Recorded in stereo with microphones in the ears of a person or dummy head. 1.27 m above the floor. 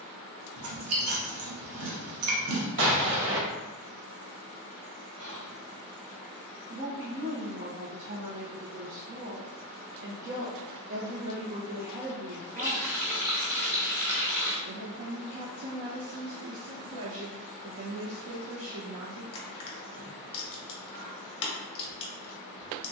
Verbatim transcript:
What feeling was I to turn on every closed door, and guilt everybody would be ahead of me in front? Everything Captain Renaissance secretária até newspaper should market.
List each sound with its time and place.
0.6 s chewing: 85° right, 1.4 m
2.8 s an explosion: 55° right (ahead or behind), 0.8 m
5.2 s whispering: 85° right, 1.2 m
6.7 s a woman speaking: 45° right (ahead or behind), 0.8 m
12.6 s a running tap: 5° right (ahead or behind), 0.8 m
14.7 s a woman speaking: 65° right (ahead or behind), 0.6 m
19.3 s crushing: 30° left (ahead or behind), 1.0 m